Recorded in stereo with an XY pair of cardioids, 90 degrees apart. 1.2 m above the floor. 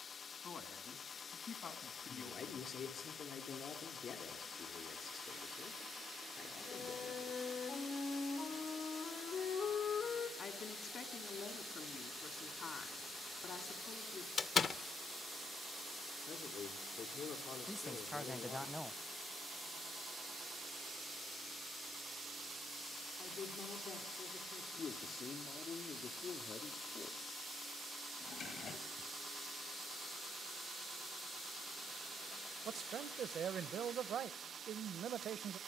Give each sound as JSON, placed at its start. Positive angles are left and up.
{"t": 0.4, "sound": "a man speaking", "azimuth_deg": 70, "distance_m": 2.0}
{"t": 2.1, "sound": "a man speaking", "azimuth_deg": 70, "distance_m": 3.5}
{"t": 6.7, "sound": "a flute", "azimuth_deg": 65, "distance_m": 4.0}
{"t": 10.4, "sound": "a woman speaking", "azimuth_deg": 65, "distance_m": 2.0}
{"t": 14.4, "sound": "a door slam", "azimuth_deg": 55, "distance_m": 0.7}
{"t": 16.3, "sound": "a man speaking", "azimuth_deg": 65, "distance_m": 4.5}
{"t": 17.7, "sound": "a man speaking", "azimuth_deg": 15, "distance_m": 0.6}
{"t": 23.2, "sound": "a woman speaking", "azimuth_deg": 65, "distance_m": 3.5}
{"t": 24.8, "sound": "a man speaking", "azimuth_deg": 60, "distance_m": 2.5}
{"t": 28.2, "sound": "a drawer", "azimuth_deg": 70, "distance_m": 3.5}
{"t": 32.6, "sound": "a man speaking", "azimuth_deg": -65, "distance_m": 0.6}